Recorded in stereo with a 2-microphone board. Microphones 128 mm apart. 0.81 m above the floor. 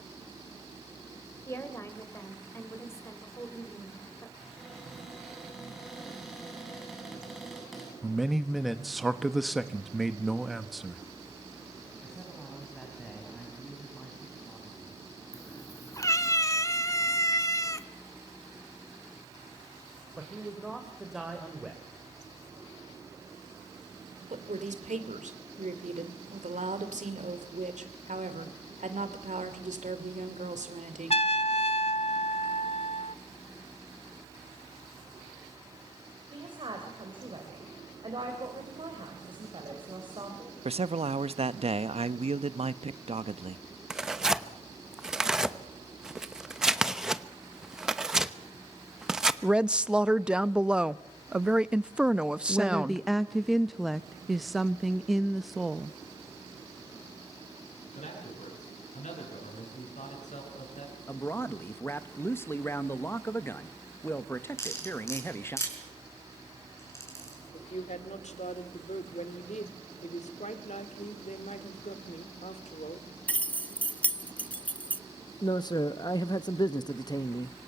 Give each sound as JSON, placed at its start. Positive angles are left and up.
{"t": 1.5, "sound": "a woman speaking", "side_deg": 20, "distance_m": 3.0}
{"t": 4.4, "sound": "a cupboard door", "side_deg": 0, "distance_m": 7.5}
{"t": 8.0, "sound": "a man speaking", "side_deg": 0, "distance_m": 1.0}
{"t": 12.0, "sound": "a man speaking", "side_deg": 5, "distance_m": 5.5}
{"t": 15.3, "sound": "a cat meowing", "side_deg": 25, "distance_m": 0.8}
{"t": 20.2, "sound": "a man speaking", "side_deg": 0, "distance_m": 2.5}
{"t": 24.3, "sound": "a woman speaking", "side_deg": -80, "distance_m": 2.5}
{"t": 31.1, "sound": "a trumpet", "side_deg": 55, "distance_m": 0.6}
{"t": 36.3, "sound": "a woman speaking", "side_deg": -40, "distance_m": 4.0}
{"t": 40.6, "sound": "a man speaking", "side_deg": -55, "distance_m": 0.7}
{"t": 43.9, "sound": "tearing paper", "side_deg": -5, "distance_m": 0.9}
{"t": 49.4, "sound": "a woman speaking", "side_deg": -5, "distance_m": 0.5}
{"t": 52.5, "sound": "a woman speaking", "side_deg": 0, "distance_m": 0.5}
{"t": 58.0, "sound": "a man speaking", "side_deg": 80, "distance_m": 10.0}
{"t": 61.1, "sound": "a man speaking", "side_deg": 20, "distance_m": 1.1}
{"t": 64.6, "sound": "cutlery clinking", "side_deg": 20, "distance_m": 6.0}
{"t": 67.5, "sound": "a woman speaking", "side_deg": 70, "distance_m": 2.0}
{"t": 73.3, "sound": "keys jangling", "side_deg": 10, "distance_m": 0.6}
{"t": 75.4, "sound": "a man speaking", "side_deg": 35, "distance_m": 0.6}